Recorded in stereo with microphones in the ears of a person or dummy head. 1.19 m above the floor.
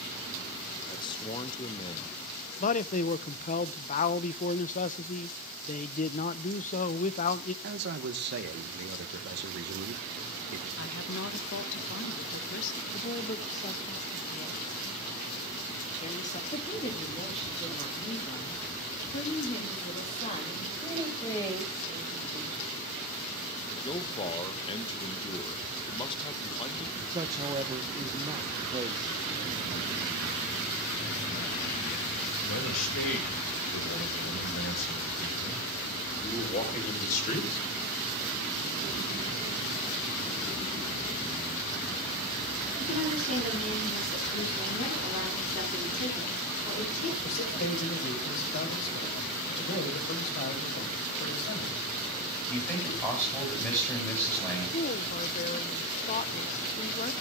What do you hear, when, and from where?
0.9 s a man speaking: 25° left (ahead or behind), 0.6 m
2.6 s a man speaking: 40° left (ahead or behind), 0.6 m
7.6 s a man speaking: 60° right (ahead or behind), 1.1 m
10.8 s a woman speaking: 65° left (ahead or behind), 1.3 m
12.9 s a woman speaking: 35° left (ahead or behind), 1.7 m
16.5 s a woman speaking: 30° left (ahead or behind), 2.5 m
20.8 s a woman speaking: 20° left (ahead or behind), 6 m
23.8 s a man speaking: 30° left (ahead or behind), 1.0 m
27.1 s a man speaking: 20° right (ahead or behind), 0.9 m
32.4 s a man speaking: 80° left, 5 m
36.2 s a man speaking: 45° left (ahead or behind), 4.5 m
42.8 s a woman speaking: 80° left, 8.5 m
47.2 s a man speaking: 65° left (ahead or behind), 7.5 m
52.5 s a man speaking: 10° left (ahead or behind), 8.5 m
54.7 s a woman speaking: 35° left (ahead or behind), 0.6 m